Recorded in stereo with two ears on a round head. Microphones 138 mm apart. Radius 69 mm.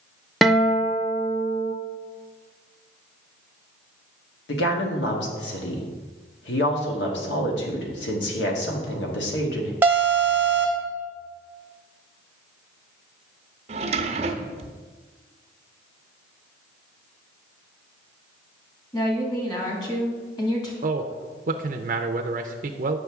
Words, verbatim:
The gamin loves the city. He also loves solitude, since he has something of the sage in him. Now you lean, aren't you? And you're t- Oh, what can it matter whether I speak well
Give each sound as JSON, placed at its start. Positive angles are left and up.
{"t": 0.4, "sound": "a guitar", "side_deg": 0, "distance_m": 0.7}
{"t": 4.5, "sound": "a woman speaking", "side_deg": 85, "distance_m": 1.6}
{"t": 9.8, "sound": "an alarm", "side_deg": -15, "distance_m": 1.3}
{"t": 13.7, "sound": "a drawer", "side_deg": -45, "distance_m": 0.9}
{"t": 18.9, "sound": "a woman speaking", "side_deg": 25, "distance_m": 2.5}
{"t": 20.8, "sound": "a man speaking", "side_deg": -55, "distance_m": 0.5}